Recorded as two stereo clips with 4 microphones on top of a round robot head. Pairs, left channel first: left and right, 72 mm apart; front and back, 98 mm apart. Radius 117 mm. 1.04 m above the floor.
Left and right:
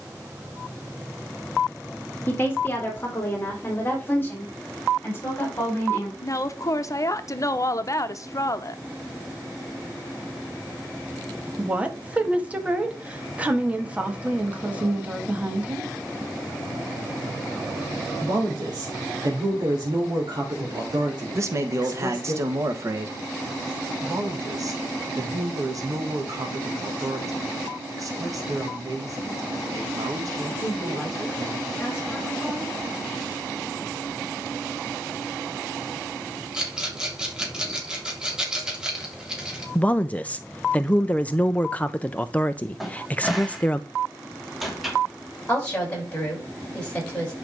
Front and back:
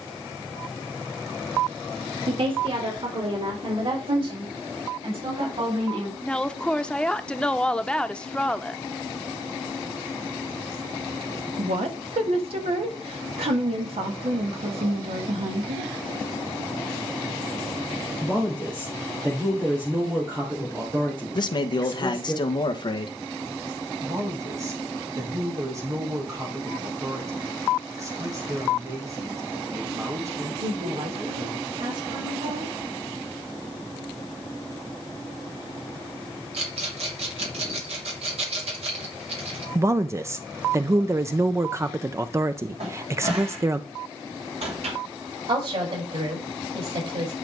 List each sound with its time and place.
2.3 s a woman speaking: 150° left, 2 m
6.2 s a woman speaking: 80° left, 0.9 m
11.6 s a woman speaking: 160° right, 1.6 m
18.2 s a woman speaking: 110° right, 3 m
21.4 s a man speaking: 40° right, 1.1 m
24.0 s a woman speaking: 125° right, 1.8 m
30.6 s a woman speaking: 150° left, 5.5 m
36.5 s a rattle: 170° right, 3 m
39.8 s a woman speaking: 145° left, 0.6 m
42.8 s a cupboard door: straight behind, 2.5 m
45.5 s a woman speaking: 160° left, 7 m